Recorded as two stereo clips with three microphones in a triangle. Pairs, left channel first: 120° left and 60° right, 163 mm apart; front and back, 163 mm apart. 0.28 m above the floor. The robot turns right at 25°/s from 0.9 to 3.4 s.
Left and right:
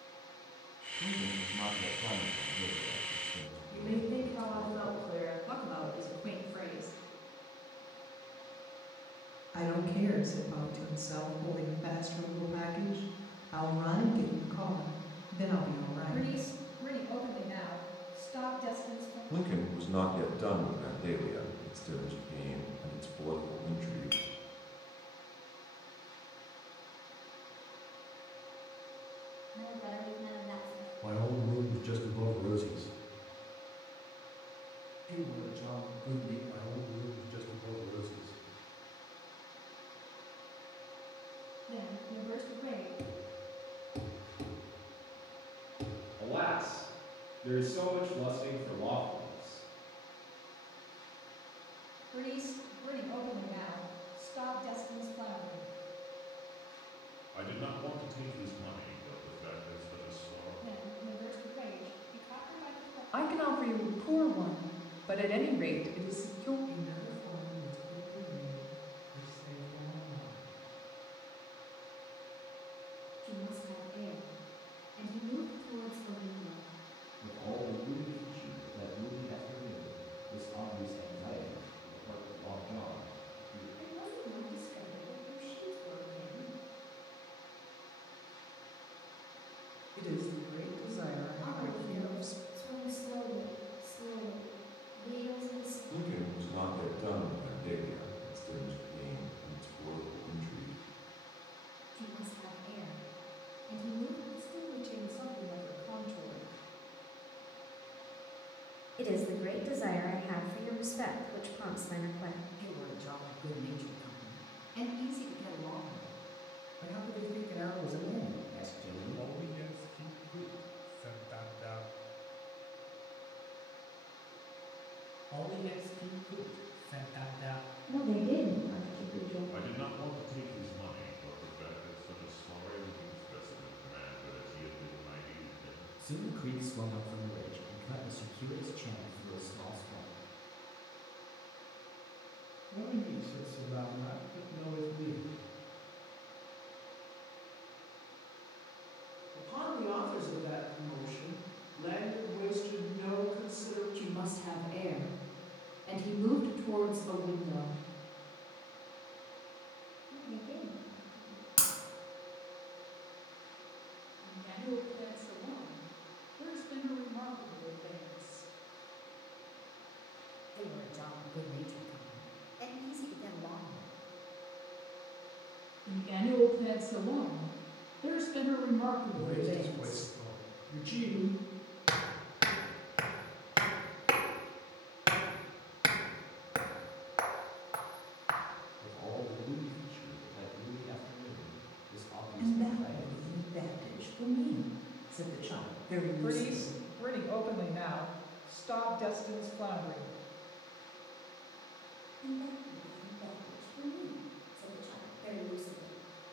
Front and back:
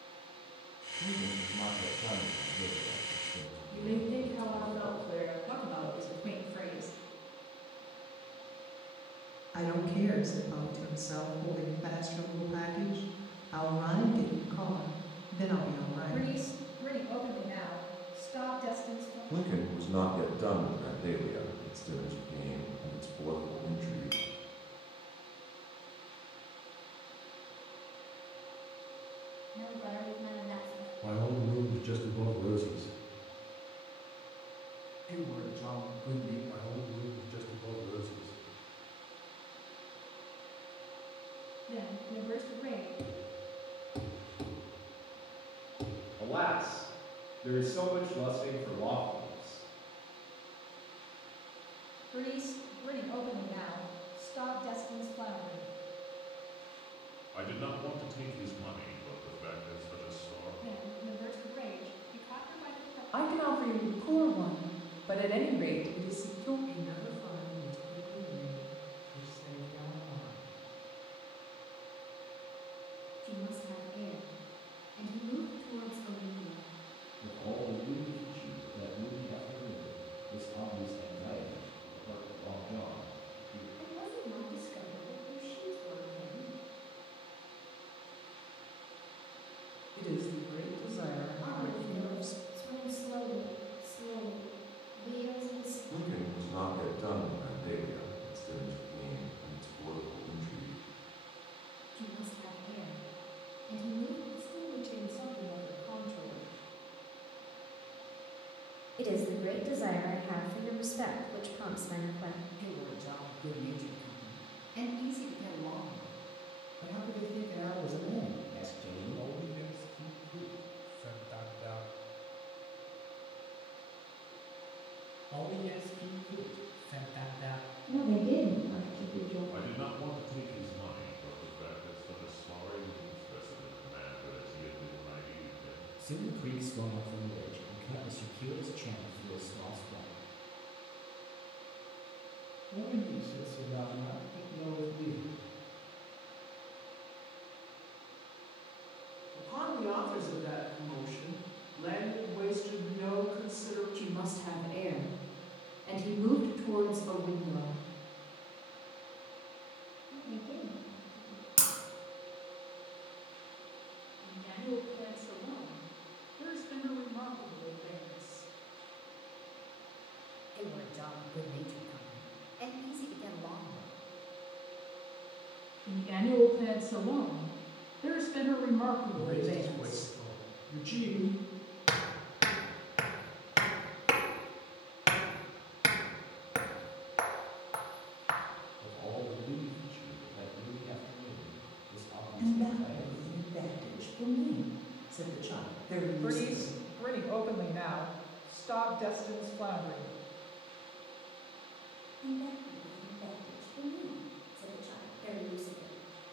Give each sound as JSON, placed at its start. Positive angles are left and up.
{"t": 1.0, "sound": "a man speaking", "azimuth_deg": -20, "distance_m": 1.8}
{"t": 3.7, "sound": "a woman speaking", "azimuth_deg": -160, "distance_m": 2.5}
{"t": 5.5, "sound": "a woman speaking", "azimuth_deg": -140, "distance_m": 2.5}
{"t": 9.5, "sound": "a woman speaking", "azimuth_deg": 55, "distance_m": 1.6}
{"t": 16.1, "sound": "a woman speaking", "azimuth_deg": -165, "distance_m": 2.5}
{"t": 19.3, "sound": "a man speaking", "azimuth_deg": -160, "distance_m": 1.2}
{"t": 24.1, "sound": "a clink", "azimuth_deg": 55, "distance_m": 0.6}
{"t": 29.5, "sound": "a woman speaking", "azimuth_deg": -140, "distance_m": 2.0}
{"t": 31.0, "sound": "a man speaking", "azimuth_deg": -150, "distance_m": 2.0}
{"t": 35.1, "sound": "a woman speaking", "azimuth_deg": -75, "distance_m": 2.0}
{"t": 36.5, "sound": "a man speaking", "azimuth_deg": -55, "distance_m": 1.2}
{"t": 41.7, "sound": "a woman speaking", "azimuth_deg": -15, "distance_m": 1.9}
{"t": 43.0, "sound": "a thud", "azimuth_deg": -50, "distance_m": 0.7}
{"t": 46.2, "sound": "a man speaking", "azimuth_deg": -75, "distance_m": 1.5}
{"t": 52.1, "sound": "a woman speaking", "azimuth_deg": -35, "distance_m": 1.5}
{"t": 57.3, "sound": "a man speaking", "azimuth_deg": -95, "distance_m": 1.3}
{"t": 60.6, "sound": "a woman speaking", "azimuth_deg": -10, "distance_m": 1.9}
{"t": 63.1, "sound": "a woman speaking", "azimuth_deg": 40, "distance_m": 1.2}
{"t": 66.7, "sound": "a woman speaking", "azimuth_deg": -90, "distance_m": 2.0}
{"t": 73.2, "sound": "a woman speaking", "azimuth_deg": -30, "distance_m": 1.7}
{"t": 77.2, "sound": "a man speaking", "azimuth_deg": -145, "distance_m": 3.0}
{"t": 83.8, "sound": "a woman speaking", "azimuth_deg": -80, "distance_m": 1.6}
{"t": 90.0, "sound": "a woman speaking", "azimuth_deg": -25, "distance_m": 1.2}
{"t": 91.4, "sound": "a woman speaking", "azimuth_deg": 55, "distance_m": 1.8}
{"t": 95.9, "sound": "a man speaking", "azimuth_deg": -55, "distance_m": 1.9}
{"t": 102.0, "sound": "a woman speaking", "azimuth_deg": -170, "distance_m": 1.8}
{"t": 104.3, "sound": "a woman speaking", "azimuth_deg": 15, "distance_m": 1.1}
{"t": 109.0, "sound": "a woman speaking", "azimuth_deg": 170, "distance_m": 1.1}
{"t": 112.6, "sound": "a woman speaking", "azimuth_deg": -155, "distance_m": 2.5}
{"t": 116.8, "sound": "a man speaking", "azimuth_deg": -175, "distance_m": 1.6}
{"t": 119.2, "sound": "a man speaking", "azimuth_deg": 180, "distance_m": 1.0}
{"t": 125.3, "sound": "a man speaking", "azimuth_deg": -175, "distance_m": 1.7}
{"t": 127.9, "sound": "a woman speaking", "azimuth_deg": -125, "distance_m": 3.0}
{"t": 129.5, "sound": "a man speaking", "azimuth_deg": -165, "distance_m": 1.5}
{"t": 136.0, "sound": "a man speaking", "azimuth_deg": -160, "distance_m": 2.0}
{"t": 142.7, "sound": "a man speaking", "azimuth_deg": -145, "distance_m": 2.5}
{"t": 149.3, "sound": "a woman speaking", "azimuth_deg": -105, "distance_m": 2.5}
{"t": 153.9, "sound": "a woman speaking", "azimuth_deg": -115, "distance_m": 2.5}
{"t": 160.1, "sound": "a woman speaking", "azimuth_deg": -145, "distance_m": 3.0}
{"t": 161.6, "sound": "breaking glass", "azimuth_deg": 165, "distance_m": 1.0}
{"t": 164.2, "sound": "a woman speaking", "azimuth_deg": -5, "distance_m": 1.4}
{"t": 170.6, "sound": "a woman speaking", "azimuth_deg": 130, "distance_m": 0.9}
{"t": 175.9, "sound": "a woman speaking", "azimuth_deg": -100, "distance_m": 1.7}
{"t": 179.2, "sound": "a man speaking", "azimuth_deg": 55, "distance_m": 1.7}
{"t": 181.9, "sound": "hammering", "azimuth_deg": -15, "distance_m": 0.7}
{"t": 188.8, "sound": "a man speaking", "azimuth_deg": -155, "distance_m": 1.9}
{"t": 192.4, "sound": "a woman speaking", "azimuth_deg": -125, "distance_m": 1.1}
{"t": 196.2, "sound": "a woman speaking", "azimuth_deg": 55, "distance_m": 1.1}
{"t": 202.2, "sound": "a woman speaking", "azimuth_deg": -115, "distance_m": 1.3}